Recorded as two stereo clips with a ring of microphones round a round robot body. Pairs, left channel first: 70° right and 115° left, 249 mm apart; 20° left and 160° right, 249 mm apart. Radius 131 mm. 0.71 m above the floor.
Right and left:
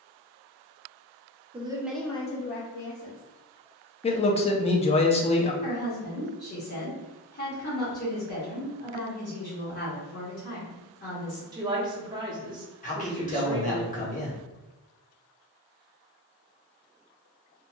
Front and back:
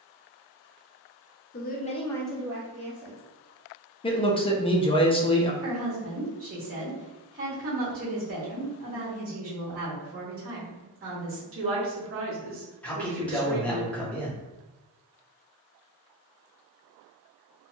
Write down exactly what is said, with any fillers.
It looks at me joyously. Her husband, she said, had come up to his bedroom about his usual hour for retirement on this. She liked surprises. How can you tell when that will come in?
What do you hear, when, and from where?
1.5 s a woman speaking: 55° left, 0.6 m; by 3.2 s 100° right, 0.9 m
4.0 s a man speaking: 25° right, 0.5 m
5.6 s a woman speaking: 110° right, 1.2 m
11.5 s a woman speaking: 175° right, 1.0 m
12.8 s a man speaking: 55° right, 1.0 m